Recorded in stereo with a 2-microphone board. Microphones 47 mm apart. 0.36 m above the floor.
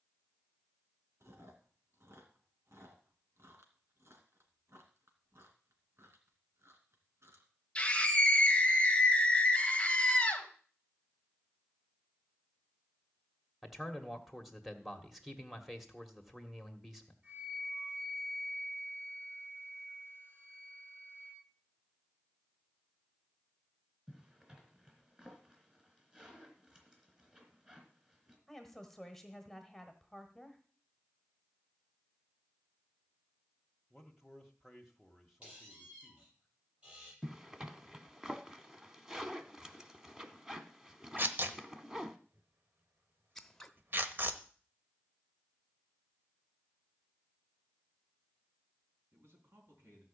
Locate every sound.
1.2 s chewing: 70° right (ahead or behind), 2.5 m
7.8 s a scream: 25° left (ahead or behind), 1.7 m
13.6 s a man speaking: 5° right (ahead or behind), 1.7 m
17.2 s a flute: 35° right (ahead or behind), 7.5 m
24.1 s a zipper: 15° right (ahead or behind), 3 m
28.5 s a woman speaking: 5° left (ahead or behind), 1.2 m
33.9 s a man speaking: 10° right (ahead or behind), 1.6 m
35.4 s a squeak: 25° right (ahead or behind), 8 m
37.2 s a zipper: 10° right (ahead or behind), 1.0 m
41.2 s tearing paper: 50° right (ahead or behind), 1.1 m
43.4 s scissors: 5° left (ahead or behind), 0.8 m
49.1 s a man speaking: 55° right (ahead or behind), 4.5 m